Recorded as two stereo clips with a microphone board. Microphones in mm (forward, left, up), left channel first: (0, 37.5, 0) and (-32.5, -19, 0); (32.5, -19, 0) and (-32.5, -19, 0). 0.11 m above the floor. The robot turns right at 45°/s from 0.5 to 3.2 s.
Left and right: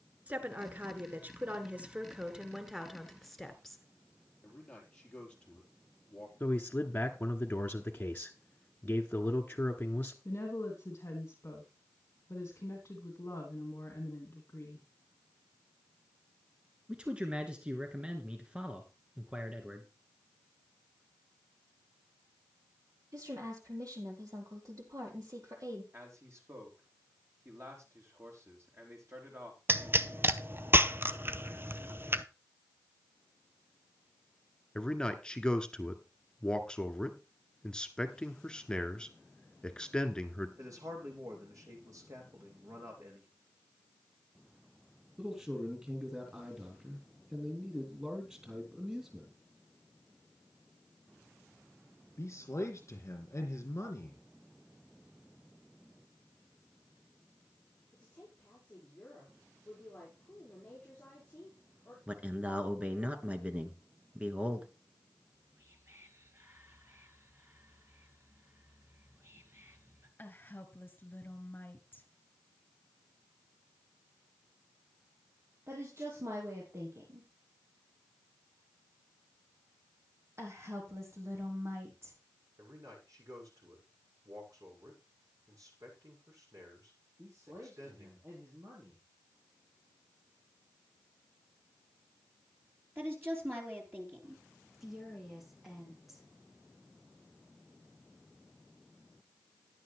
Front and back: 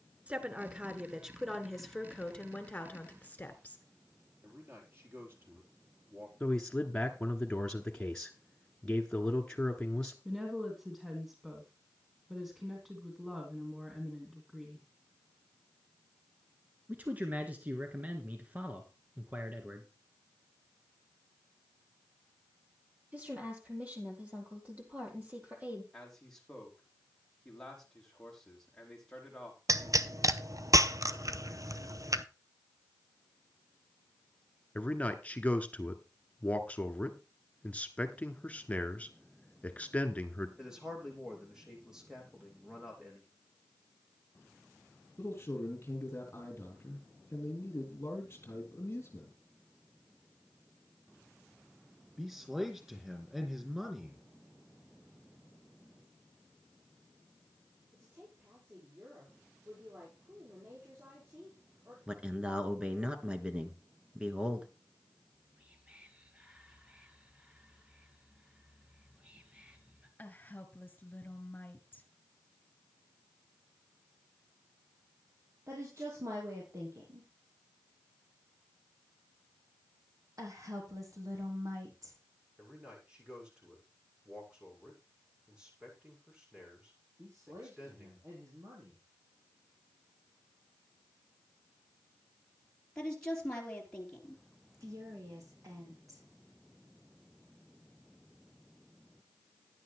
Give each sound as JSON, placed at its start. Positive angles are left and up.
{"t": 0.3, "sound": "a woman speaking", "azimuth_deg": -150, "distance_m": 1.5}
{"t": 4.4, "sound": "a man speaking", "azimuth_deg": 130, "distance_m": 3.5}
{"t": 6.4, "sound": "a man speaking", "azimuth_deg": 60, "distance_m": 1.1}
{"t": 10.2, "sound": "a woman speaking", "azimuth_deg": 100, "distance_m": 3.5}
{"t": 16.9, "sound": "a man speaking", "azimuth_deg": -170, "distance_m": 1.3}
{"t": 23.1, "sound": "a woman speaking", "azimuth_deg": -115, "distance_m": 4.0}
{"t": 25.9, "sound": "a man speaking", "azimuth_deg": -85, "distance_m": 4.0}
{"t": 29.7, "sound": "a pop", "azimuth_deg": -170, "distance_m": 0.6}
{"t": 34.8, "sound": "a man speaking", "azimuth_deg": 5, "distance_m": 1.1}
{"t": 40.6, "sound": "a man speaking", "azimuth_deg": -105, "distance_m": 4.5}
{"t": 45.2, "sound": "a man speaking", "azimuth_deg": -50, "distance_m": 3.0}
{"t": 52.2, "sound": "a man speaking", "azimuth_deg": 95, "distance_m": 3.0}
{"t": 57.9, "sound": "a woman speaking", "azimuth_deg": 130, "distance_m": 7.5}
{"t": 62.1, "sound": "a man speaking", "azimuth_deg": -140, "distance_m": 1.3}
{"t": 65.2, "sound": "whispering", "azimuth_deg": -120, "distance_m": 2.0}
{"t": 70.2, "sound": "a woman speaking", "azimuth_deg": 35, "distance_m": 1.4}
{"t": 75.7, "sound": "a woman speaking", "azimuth_deg": -155, "distance_m": 3.5}
{"t": 80.4, "sound": "a woman speaking", "azimuth_deg": -160, "distance_m": 4.5}
{"t": 82.6, "sound": "a man speaking", "azimuth_deg": -105, "distance_m": 6.5}
{"t": 87.2, "sound": "a man speaking", "azimuth_deg": -155, "distance_m": 4.5}
{"t": 93.0, "sound": "a woman speaking", "azimuth_deg": -75, "distance_m": 3.0}
{"t": 94.7, "sound": "a woman speaking", "azimuth_deg": 155, "distance_m": 5.0}